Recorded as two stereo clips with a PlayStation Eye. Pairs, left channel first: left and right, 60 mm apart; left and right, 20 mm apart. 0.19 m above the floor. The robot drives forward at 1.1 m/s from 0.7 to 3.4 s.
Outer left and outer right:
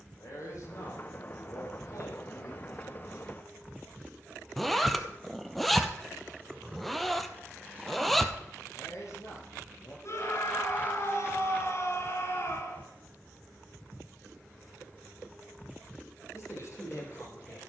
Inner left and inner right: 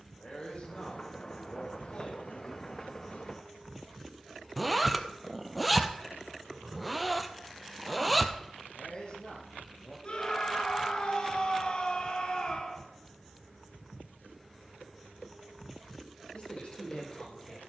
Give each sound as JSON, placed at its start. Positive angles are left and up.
{"t": 0.2, "sound": "a man speaking", "side_deg": 60, "distance_m": 7.0}
{"t": 4.6, "sound": "a zipper", "side_deg": 0, "distance_m": 1.0}
{"t": 8.7, "sound": "a man speaking", "side_deg": 60, "distance_m": 3.5}
{"t": 10.1, "sound": "a scream", "side_deg": 50, "distance_m": 2.5}
{"t": 16.3, "sound": "a man speaking", "side_deg": 55, "distance_m": 6.5}